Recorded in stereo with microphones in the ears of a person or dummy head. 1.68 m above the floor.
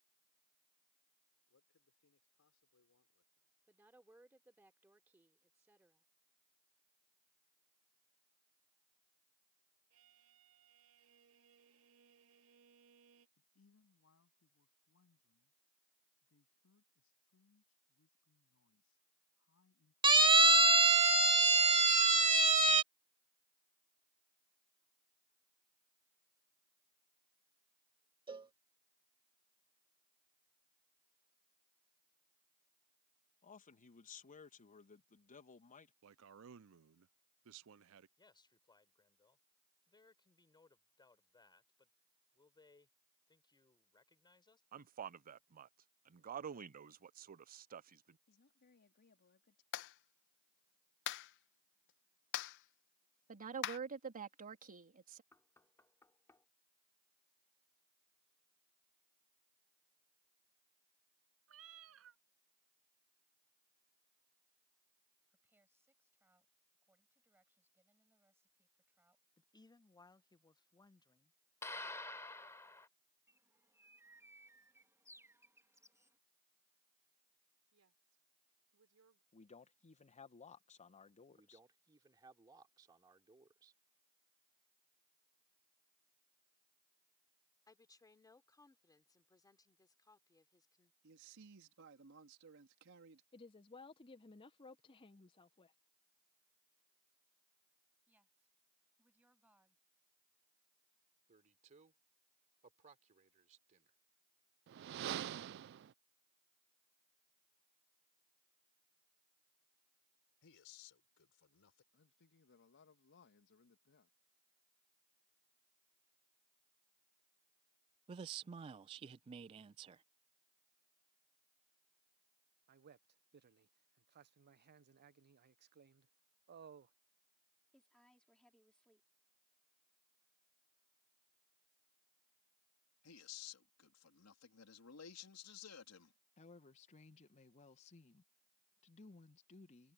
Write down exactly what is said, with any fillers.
What could the Phoenix possibly want with them? But not a word of the backdoor key, et cetera. Even while he was wondering, they heard a strange whispering noise high in the Often he would swear to her that the devil might... Like our own moon, this one had a... Yes, replied Granville. There can be no doubt of that, but will they think you recognize us? I'm fond of that mutt, and God only knows what sort of stuff he's been... He's not very agreeable or good to... But not a word of the backdoor key, it's... Prepare six trout, according to directions given in the recipe for trout. But even while he was wondering... Yes, with your... We don't even have locks on our doors. We don't even have locks on our doors. I betray no confidence in presenting this copy of his con... He is seized by the monster and carried... It is as well to give him enough rope to hang himself with. Yes, with your God. thirty-two. A procurator's dinner. He is so good for nothing. I'm thinking that a lot of lions are in the path. With a smile, she had made answer. I wept bitterly, and clasping my hands in agony, I exclaimed, "Oh!" His eyes were heavy with sleep. He is so good for nothing that his relations desert him. However strange it may well seem, to do one's duty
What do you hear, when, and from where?
1.5 s a man speaking: 80° left
3.7 s a woman speaking: 5° right (ahead or behind)
9.9 s a violin: 70° right (ahead or behind)
13.4 s a man speaking: 75° left (ahead or behind)
20.0 s a siren: 30° right (ahead or behind); by 22.8 s 45° right (ahead or behind)
28.3 s a cowbell: 30° right (ahead or behind)
33.4 s a man speaking: 35° left (ahead or behind)
36.0 s a man speaking: 65° right (ahead or behind)
38.2 s a man speaking: 15° left (ahead or behind)
44.7 s a man speaking: 50° right (ahead or behind)
48.3 s a woman speaking: 50° left (ahead or behind)
49.7 s a clap: 60° left (ahead or behind)
53.3 s a woman speaking: 50° right (ahead or behind)
55.3 s knocking: 20° left (ahead or behind)
61.5 s a cat meowing: 75° right (ahead or behind)
65.3 s a woman speaking: 20° right (ahead or behind)
69.4 s a man speaking: 15° left (ahead or behind)
71.6 s a clap: 15° left (ahead or behind)
73.3 s a bird: 20° right (ahead or behind)
77.7 s a woman speaking: 90° right
79.3 s a man speaking: 30° left (ahead or behind)
81.3 s a man speaking: 15° right (ahead or behind)
87.7 s a woman speaking: 10° left (ahead or behind)
91.0 s a man speaking: 60° right (ahead or behind)
93.3 s a woman speaking: 30° left (ahead or behind)
98.1 s a woman speaking: 5° right (ahead or behind)
101.3 s a man speaking: 35° right (ahead or behind)
104.7 s a whoosh: 55° right (ahead or behind)
110.4 s a man speaking: 65° left (ahead or behind)
111.9 s a man speaking: 65° left (ahead or behind)
118.1 s a man speaking: 25° right (ahead or behind)
122.7 s a man speaking: 60° right (ahead or behind)
127.7 s a woman speaking: 5° left (ahead or behind)
133.0 s a man speaking: 85° left
136.4 s a woman speaking: 40° left (ahead or behind)